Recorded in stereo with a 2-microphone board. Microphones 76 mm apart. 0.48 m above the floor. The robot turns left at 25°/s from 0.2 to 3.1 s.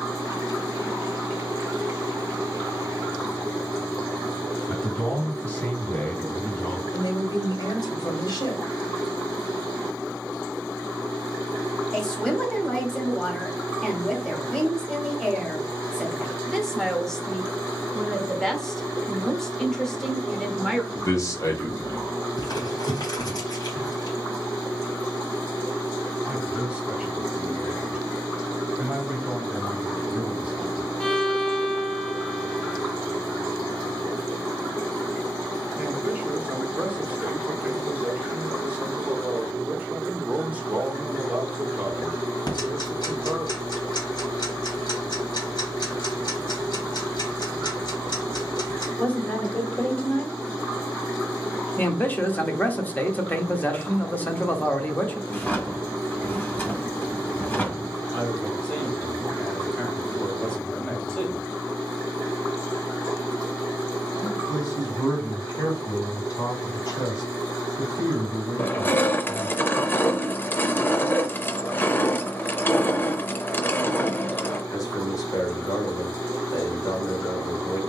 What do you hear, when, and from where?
4.7 s a man speaking: 30° left (ahead or behind), 2 m
6.9 s a woman speaking: 55° left (ahead or behind), 2.5 m
11.9 s a woman speaking: 5° left (ahead or behind), 1.9 m
16.5 s a woman speaking: 5° left (ahead or behind), 1.2 m
20.9 s a man speaking: 45° left (ahead or behind), 1.1 m
22.4 s crumpling: 55° left (ahead or behind), 1.7 m
26.2 s a man speaking: 15° right (ahead or behind), 1.2 m
31.0 s a violin: 10° left (ahead or behind), 0.6 m
35.8 s a man speaking: 20° right (ahead or behind), 0.9 m
42.5 s ticking: 65° left (ahead or behind), 2.0 m
49.0 s a woman speaking: 15° left (ahead or behind), 1.3 m
51.8 s a man speaking: 25° left (ahead or behind), 0.8 m
55.3 s a drawer: 25° left (ahead or behind), 1.4 m
58.1 s a man speaking: 15° left (ahead or behind), 1.8 m
64.1 s a man speaking: 50° left (ahead or behind), 2 m
68.6 s crushing: 25° left (ahead or behind), 0.5 m
74.7 s a man speaking: 50° left (ahead or behind), 1.6 m